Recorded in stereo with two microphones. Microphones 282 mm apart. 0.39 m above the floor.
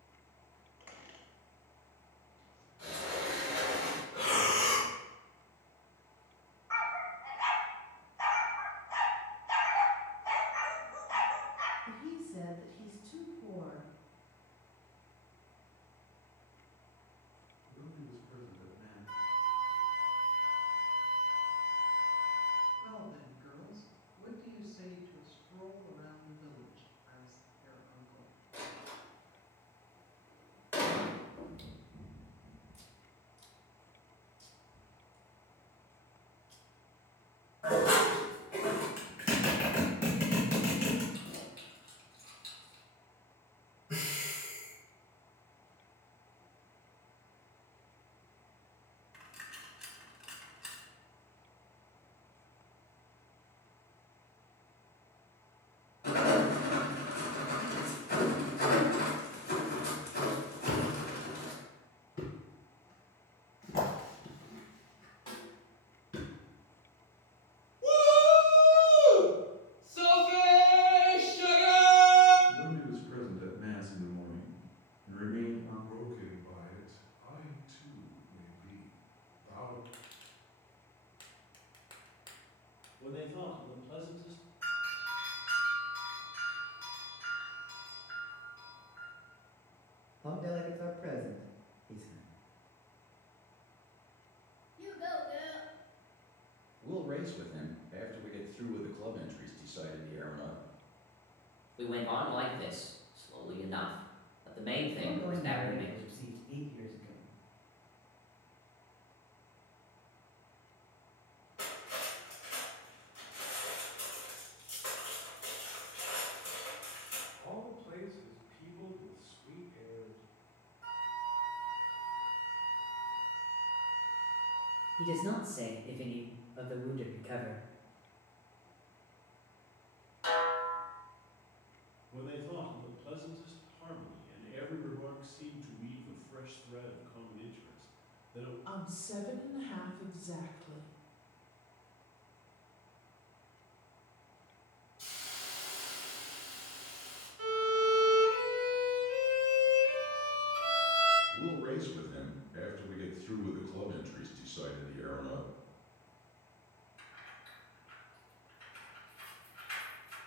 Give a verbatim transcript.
When they thought of the pleasantest home delegates are present, he said. You go, girl. We'll race with him after we get through with the club entries, decided the aeronaut. We went on like this, slowly enough. But the main thing was that we was received eight years ago. He does not say if any of the wounded recover. When they thought of the pleasantest harmony, and every remark seemed to weave a fresh thread of common interest, then it on seven and a half exactly. We'll race with him after we get through with the club entries, decided the aeronaut.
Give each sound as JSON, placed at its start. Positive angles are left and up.
{"t": 0.8, "sound": "a squeak", "side_deg": -10, "distance_m": 0.6}
{"t": 2.8, "sound": "a sliding door", "side_deg": 60, "distance_m": 1.4}
{"t": 4.1, "sound": "breathing", "side_deg": 20, "distance_m": 0.9}
{"t": 6.7, "sound": "a dog barking", "side_deg": 10, "distance_m": 0.6}
{"t": 11.8, "sound": "a woman speaking", "side_deg": 5, "distance_m": 1.5}
{"t": 17.7, "sound": "a man speaking", "side_deg": 15, "distance_m": 1.8}
{"t": 19.1, "sound": "a flute", "side_deg": 0, "distance_m": 1.3}
{"t": 22.8, "sound": "a woman speaking", "side_deg": 60, "distance_m": 1.7}
{"t": 28.5, "sound": "a door slam", "side_deg": 5, "distance_m": 1.0}
{"t": 31.3, "sound": "chewing", "side_deg": -25, "distance_m": 0.7}
{"t": 37.6, "sound": "dishes clattering", "side_deg": 30, "distance_m": 1.5}
{"t": 39.0, "sound": "a zipper", "side_deg": 30, "distance_m": 1.5}
{"t": 41.1, "sound": "keys jangling", "side_deg": -35, "distance_m": 1.0}
{"t": 43.9, "sound": "breathing", "side_deg": 30, "distance_m": 1.3}
{"t": 49.1, "sound": "a dropped coin", "side_deg": 0, "distance_m": 0.6}
{"t": 56.0, "sound": "writing", "side_deg": 35, "distance_m": 1.0}
{"t": 60.7, "sound": "a thud", "side_deg": 25, "distance_m": 1.1}
{"t": 62.2, "sound": "a thud", "side_deg": 30, "distance_m": 1.3}
{"t": 65.3, "sound": "a snare drum", "side_deg": 15, "distance_m": 1.3}
{"t": 67.8, "sound": "a shout", "side_deg": 40, "distance_m": 1.4}
{"t": 72.5, "sound": "a man speaking", "side_deg": 20, "distance_m": 1.3}
{"t": 75.8, "sound": "a man speaking", "side_deg": 50, "distance_m": 1.6}
{"t": 79.8, "sound": "tapping", "side_deg": 15, "distance_m": 0.6}
{"t": 83.0, "sound": "a man speaking", "side_deg": 35, "distance_m": 1.3}
{"t": 84.6, "sound": "a doorbell", "side_deg": 10, "distance_m": 1.5}
{"t": 90.2, "sound": "a man speaking", "side_deg": -5, "distance_m": 0.9}
{"t": 94.8, "sound": "a child speaking", "side_deg": 5, "distance_m": 1.0}
{"t": 96.8, "sound": "a man speaking", "side_deg": -10, "distance_m": 1.1}
{"t": 101.8, "sound": "a man speaking", "side_deg": 20, "distance_m": 1.0}
{"t": 104.9, "sound": "a man speaking", "side_deg": 5, "distance_m": 1.6}
{"t": 111.6, "sound": "cutlery clinking", "side_deg": 60, "distance_m": 1.2}
{"t": 117.4, "sound": "a man speaking", "side_deg": 65, "distance_m": 2.0}
{"t": 120.8, "sound": "a flute", "side_deg": 10, "distance_m": 1.1}
{"t": 125.0, "sound": "a man speaking", "side_deg": 25, "distance_m": 1.7}
{"t": 130.2, "sound": "a snare drum", "side_deg": 65, "distance_m": 1.4}
{"t": 132.1, "sound": "a man speaking", "side_deg": -5, "distance_m": 1.6}
{"t": 138.7, "sound": "a woman speaking", "side_deg": 20, "distance_m": 0.8}
{"t": 145.0, "sound": "a hiss", "side_deg": 50, "distance_m": 1.4}
{"t": 147.4, "sound": "a violin", "side_deg": -60, "distance_m": 0.6}
{"t": 151.3, "sound": "a man speaking", "side_deg": -35, "distance_m": 1.2}
{"t": 157.0, "sound": "keys jangling", "side_deg": 70, "distance_m": 1.9}